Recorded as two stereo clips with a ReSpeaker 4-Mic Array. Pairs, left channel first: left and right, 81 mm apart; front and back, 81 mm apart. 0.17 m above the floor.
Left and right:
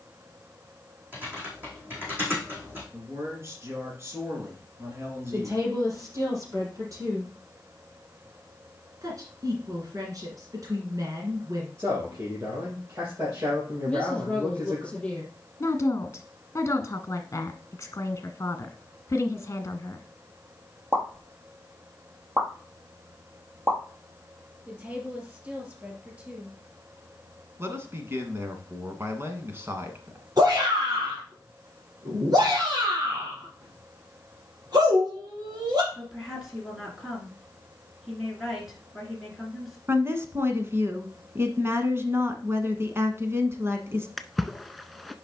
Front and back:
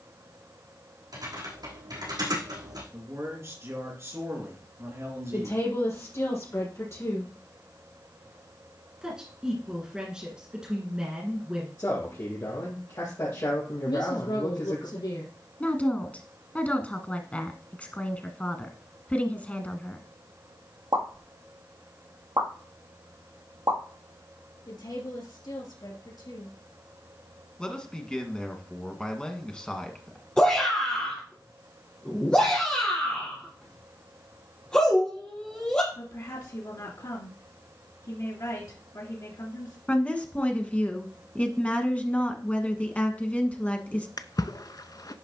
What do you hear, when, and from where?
1.1 s typing on a keyboard: 155° right, 4.5 m
2.9 s a man speaking: 135° right, 3 m
5.3 s a woman speaking: 45° right, 4 m
9.0 s a woman speaking: 100° right, 2.5 m
11.8 s a man speaking: 35° right, 4 m
13.9 s a woman speaking: 15° left, 3.5 m
15.6 s a woman speaking: 65° left, 1.4 m
20.9 s a pop: 150° right, 3.5 m
24.7 s a woman speaking: 15° right, 3 m
27.6 s a man speaking: 70° right, 1.5 m
30.4 s a shout: 75° right, 3 m
35.9 s a woman speaking: 5° right, 2.5 m
39.9 s a woman speaking: 60° right, 1.2 m
44.2 s a splash: straight ahead, 0.5 m